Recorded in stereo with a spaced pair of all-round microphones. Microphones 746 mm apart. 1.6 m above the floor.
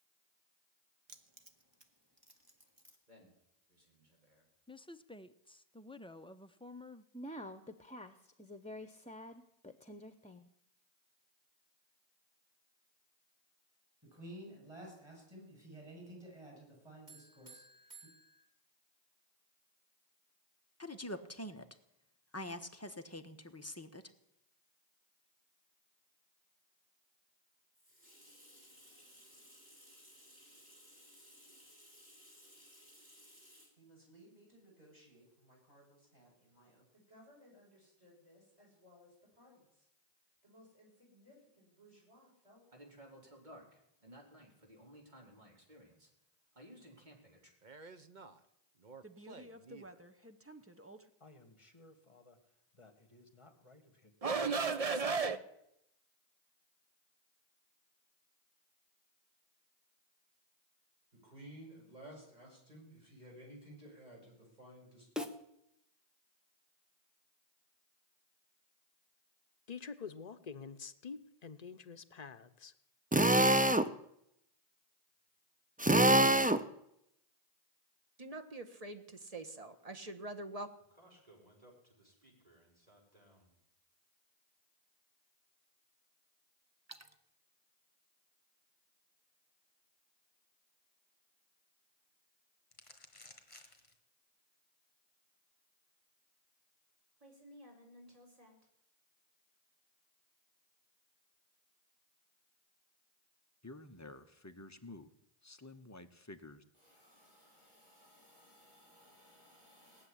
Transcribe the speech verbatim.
Missus Bates, the widow of a former... Now the past is a very sad but tender thing. The Queen at last asked him if he had anything to add to the fine discourse. How did you obtain it? I asked, hesitating to receive it. You must leave me to negotiate for my cardinal's hat in my own. The government understood this as well as the parties. The most insignificant bourgeois felt... I didn't travel till dark, and that night, for the only time in my experience, I used in camping a... Tr- there is not, nor the beauty of the neither. Weather had tempted old... I am sure, Father, that it is not right of him... Who does this say? The Queen at last asked him if he had anything to add to the fine discourse. Dietrich was walking in steep and dangerous paths. Do not be afraid to say so. I should rather welcome... Koshka went up to the speaker and sat down. Place in the oven until set. Here and there, figures move, slim white figures.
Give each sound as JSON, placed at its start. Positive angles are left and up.
{"t": 1.1, "sound": "keys jangling", "side_deg": -40, "distance_m": 1.0}
{"t": 3.1, "sound": "a man speaking", "side_deg": -80, "distance_m": 5.0}
{"t": 4.7, "sound": "a woman speaking", "side_deg": 10, "distance_m": 0.5}
{"t": 7.1, "sound": "a woman speaking", "side_deg": 10, "distance_m": 0.7}
{"t": 14.0, "sound": "a man speaking", "side_deg": -35, "distance_m": 7.0}
{"t": 17.1, "sound": "a buzzer", "side_deg": -80, "distance_m": 3.5}
{"t": 20.8, "sound": "a woman speaking", "side_deg": 20, "distance_m": 1.1}
{"t": 27.8, "sound": "a running tap", "side_deg": -75, "distance_m": 8.5}
{"t": 33.8, "sound": "a woman speaking", "side_deg": -65, "distance_m": 9.0}
{"t": 36.9, "sound": "a woman speaking", "side_deg": -50, "distance_m": 8.0}
{"t": 42.7, "sound": "a man speaking", "side_deg": -90, "distance_m": 4.0}
{"t": 47.6, "sound": "a man speaking", "side_deg": -80, "distance_m": 1.2}
{"t": 49.0, "sound": "a woman speaking", "side_deg": -20, "distance_m": 1.1}
{"t": 51.2, "sound": "a man speaking", "side_deg": 40, "distance_m": 2.0}
{"t": 54.2, "sound": "a shout", "side_deg": -50, "distance_m": 0.9}
{"t": 61.1, "sound": "a man speaking", "side_deg": -75, "distance_m": 6.5}
{"t": 65.2, "sound": "a snare drum", "side_deg": 0, "distance_m": 1.1}
{"t": 69.7, "sound": "a woman speaking", "side_deg": 60, "distance_m": 0.9}
{"t": 73.1, "sound": "a drill", "side_deg": -15, "distance_m": 0.5}
{"t": 78.2, "sound": "a woman speaking", "side_deg": -55, "distance_m": 1.3}
{"t": 80.8, "sound": "a man speaking", "side_deg": -65, "distance_m": 5.5}
{"t": 86.9, "sound": "a splash", "side_deg": -20, "distance_m": 0.9}
{"t": 92.7, "sound": "crumpling", "side_deg": 45, "distance_m": 2.5}
{"t": 97.2, "sound": "a woman speaking", "side_deg": -50, "distance_m": 5.0}
{"t": 103.6, "sound": "a man speaking", "side_deg": 20, "distance_m": 1.0}
{"t": 106.7, "sound": "a hiss", "side_deg": -40, "distance_m": 10.0}